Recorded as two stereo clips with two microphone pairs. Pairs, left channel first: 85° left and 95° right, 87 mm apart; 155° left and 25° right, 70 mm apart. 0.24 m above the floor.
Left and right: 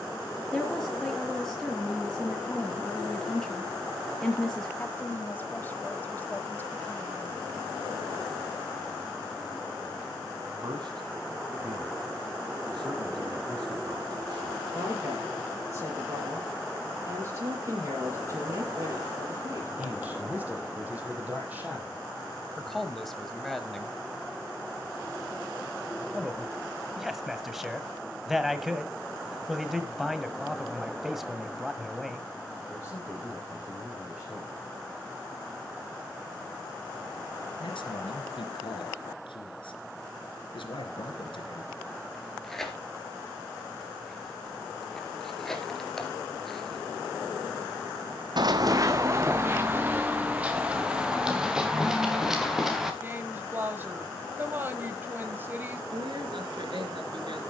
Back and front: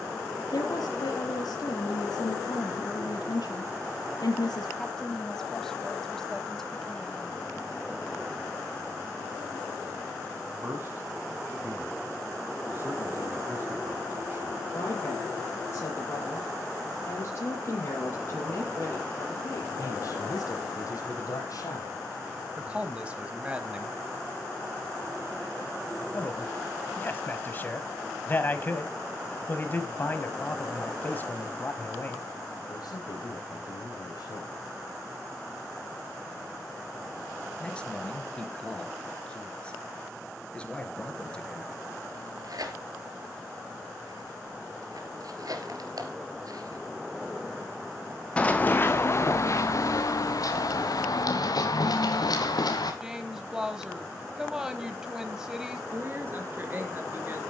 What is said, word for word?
There was quite a little storm in the summer home out in the country, and Missus Captain and Miss Rushworth were spoken to the Canadian. First, here. Certainly the history. I got it, said the butler, and told the herald to make ready for the feast. Each in his difficulties with a dark shadow. Her calmness was maddening. Oh, yes, Master Sheriff, that I could. Well, they did bind a cloth over my face when they brought me away. Or simply do it like the end of your story. Next morning, he called Keys. His wife brought them to him. James Blauser, come on, you Twin Cities. Where Mister Ahab began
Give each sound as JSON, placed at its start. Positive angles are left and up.
{"t": 0.5, "sound": "a woman speaking", "azimuth_deg": 170, "distance_m": 6.0}
{"t": 4.8, "sound": "a woman speaking", "azimuth_deg": 85, "distance_m": 1.0}
{"t": 10.6, "sound": "a man speaking", "azimuth_deg": -80, "distance_m": 2.5}
{"t": 14.7, "sound": "a woman speaking", "azimuth_deg": -150, "distance_m": 7.5}
{"t": 19.8, "sound": "a man speaking", "azimuth_deg": -170, "distance_m": 7.0}
{"t": 22.6, "sound": "a man speaking", "azimuth_deg": 0, "distance_m": 0.9}
{"t": 26.1, "sound": "a man speaking", "azimuth_deg": 180, "distance_m": 1.3}
{"t": 32.7, "sound": "a man speaking", "azimuth_deg": 175, "distance_m": 5.0}
{"t": 37.6, "sound": "a man speaking", "azimuth_deg": 80, "distance_m": 3.0}
{"t": 42.1, "sound": "tearing paper", "azimuth_deg": -5, "distance_m": 2.0}
{"t": 48.4, "sound": "running footsteps", "azimuth_deg": -130, "distance_m": 0.9}
{"t": 53.0, "sound": "a woman speaking", "azimuth_deg": -90, "distance_m": 1.4}
{"t": 55.9, "sound": "a woman speaking", "azimuth_deg": -80, "distance_m": 4.0}